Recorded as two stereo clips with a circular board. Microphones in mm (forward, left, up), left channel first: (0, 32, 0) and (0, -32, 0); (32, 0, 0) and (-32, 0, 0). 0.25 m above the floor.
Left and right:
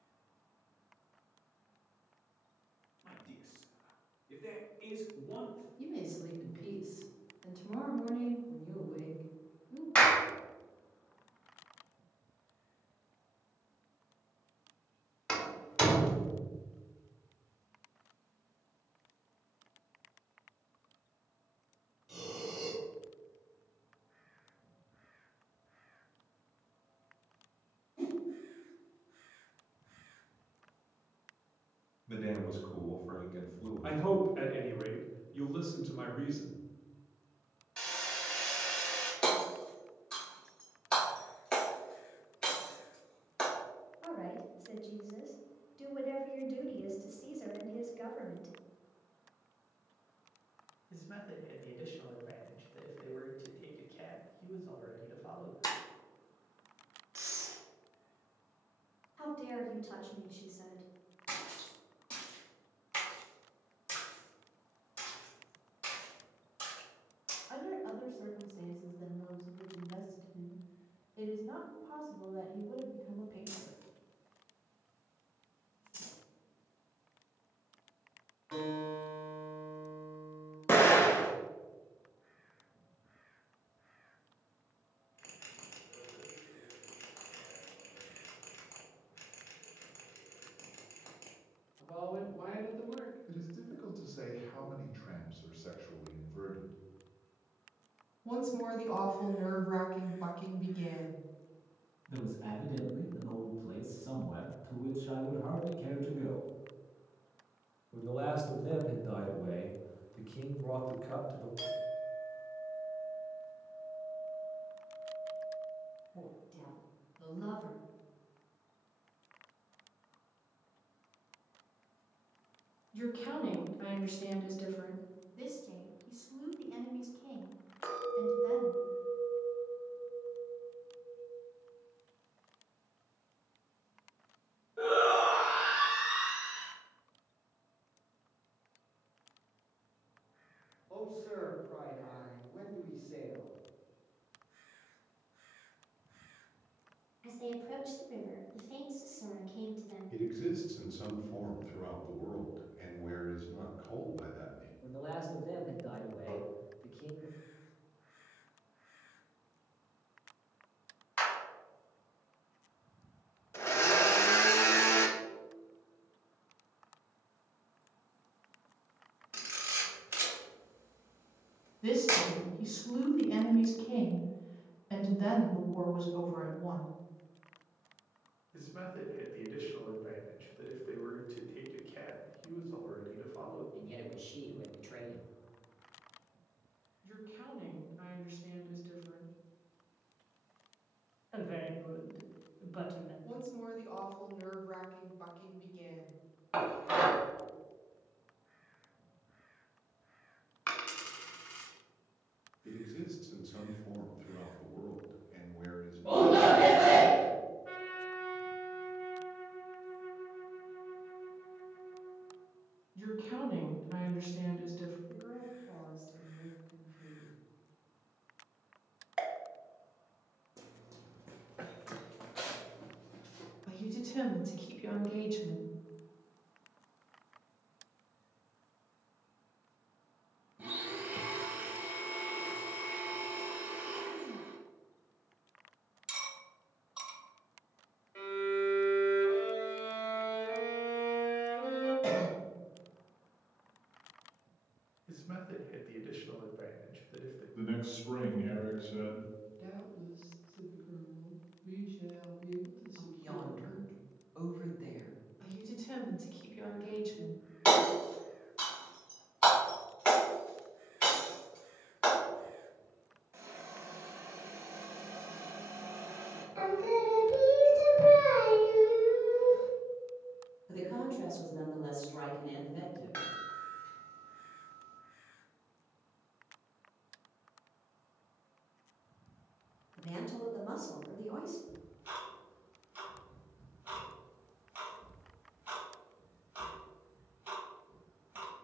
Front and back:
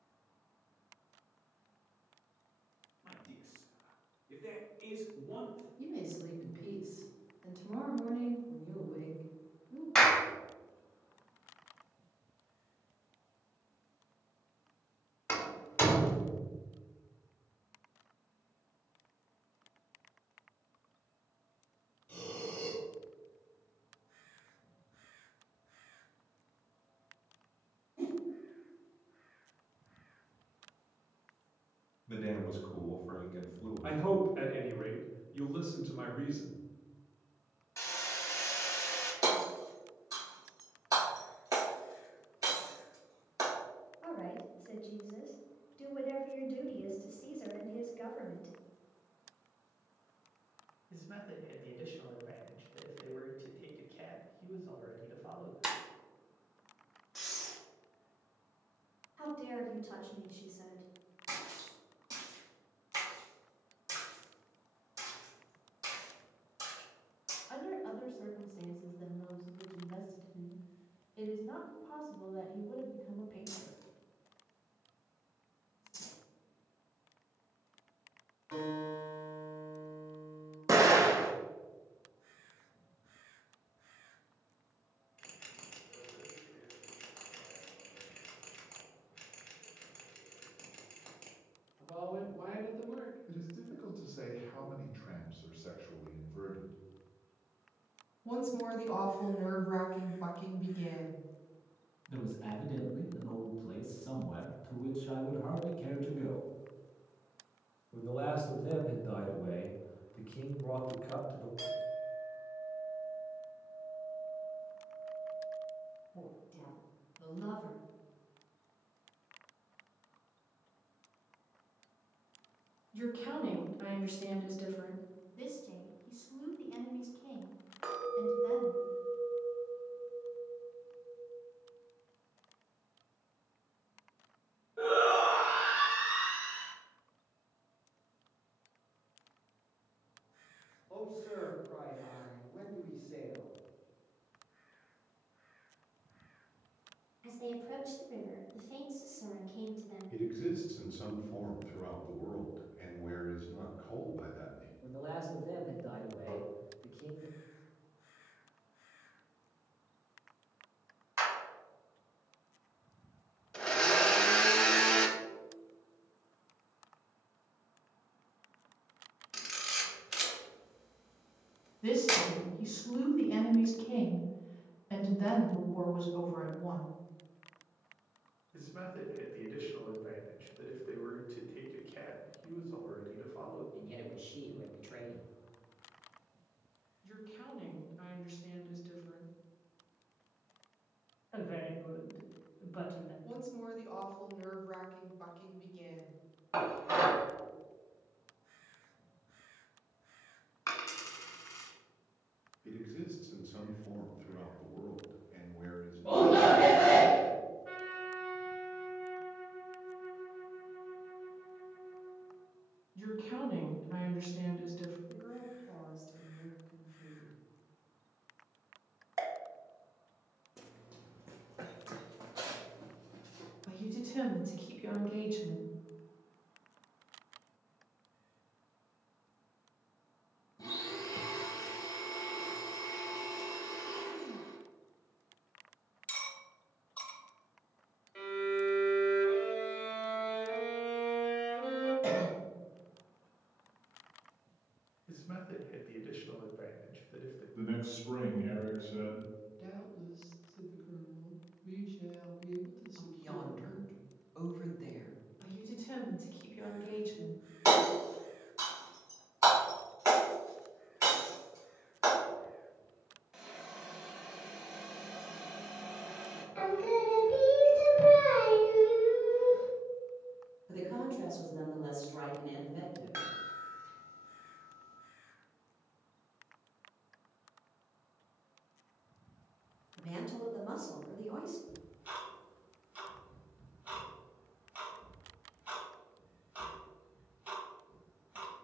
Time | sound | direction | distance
3.0 | a man speaking | 170° left | 1.7 m
5.8 | a woman speaking | 175° left | 1.7 m
9.9 | a clap | 65° left | 0.9 m
15.3 | a door slam | 20° left | 1.0 m
22.1 | breathing | 5° right | 0.8 m
28.0 | a whoosh | 165° left | 1.9 m
32.1 | a man speaking | 40° left | 1.6 m
33.8 | a man speaking | 160° left | 1.1 m
37.8 | hammering | 20° left | 1.0 m
39.2 | hammering | 165° left | 1.5 m
44.0 | a woman speaking | 5° right | 0.9 m
50.9 | a man speaking | 140° left | 1.7 m
55.6 | breaking glass | 100° left | 0.7 m
57.1 | breathing | 90° right | 0.8 m
59.2 | a woman speaking | 145° left | 1.9 m
61.3 | a splash | 155° left | 1.8 m
67.5 | a woman speaking | 70° right | 1.4 m
73.5 | crumpling | 30° right | 0.7 m
78.5 | a guitar | straight behind | 1.9 m
80.7 | an explosion | 145° left | 0.6 m
85.2 | a bell | 70° left | 0.9 m
91.8 | a woman speaking | 165° left | 1.9 m
93.3 | a man speaking | 170° left | 1.2 m
98.2 | a woman speaking | 30° left | 1.4 m
102.1 | a man speaking | 75° right | 1.5 m
107.9 | a man speaking | 15° right | 0.9 m
111.6 | a clink | 175° right | 1.0 m
116.1 | a woman speaking | 20° left | 1.7 m
122.9 | a woman speaking | 140° left | 1.1 m
125.4 | a woman speaking | 10° right | 1.4 m
127.8 | a clink | 100° left | 0.7 m
134.8 | a shout | 150° right | 1.0 m
140.9 | a man speaking | 40° left | 1.3 m
147.2 | a woman speaking | 175° right | 2.0 m
150.1 | a man speaking | 15° left | 1.4 m
154.8 | a man speaking | 170° left | 1.4 m
156.3 | tapping | 155° left | 1.9 m
161.2 | a clap | 150° left | 1.7 m
163.5 | a blender | 70° left | 0.5 m
169.3 | a camera shutter | 90° right | 1.0 m
171.8 | a woman speaking | 35° left | 1.7 m
178.5 | a man speaking | 145° right | 1.5 m
183.7 | a man speaking | 165° left | 1.3 m
187.0 | a woman speaking | 95° right | 1.0 m
191.3 | a woman speaking | 5° left | 1.1 m
193.2 | a woman speaking | 65° left | 0.9 m
196.5 | dishes clattering | 165° right | 1.4 m
200.7 | a dropped coin | 25° left | 1.2 m
202.6 | a man speaking | 170° right | 0.9 m
206.1 | a shout | 35° right | 1.3 m
207.7 | a trumpet | 50° left | 0.6 m
212.9 | a woman speaking | 145° right | 1.7 m
215.1 | a woman speaking | 115° right | 1.0 m
219.2 | a pop | 160° right | 0.6 m
220.6 | running footsteps | 95° right | 0.6 m
223.7 | a woman speaking | 155° left | 1.0 m
230.6 | a blender | 25° right | 0.8 m
236.1 | cutlery clinking | 30° right | 0.5 m
238.2 | a violin | 70° left | 0.9 m
242.0 | a cough | 145° left | 2.0 m
245.1 | a man speaking | 30° right | 1.0 m
247.6 | a man speaking | 170° right | 1.8 m
249.6 | a woman speaking | 95° right | 1.0 m
253.0 | a woman speaking | 90° right | 1.1 m
255.4 | a woman speaking | 15° left | 1.0 m
257.6 | hammering | 160° left | 1.9 m
263.3 | a hiss | 105° right | 0.7 m
266.6 | singing | 65° right | 1.1 m
270.7 | a woman speaking | 145° left | 1.5 m
273.1 | a chime | 145° left | 0.9 m
280.0 | a woman speaking | 115° left | 1.6 m
281.7 | ticking | 135° right | 0.9 m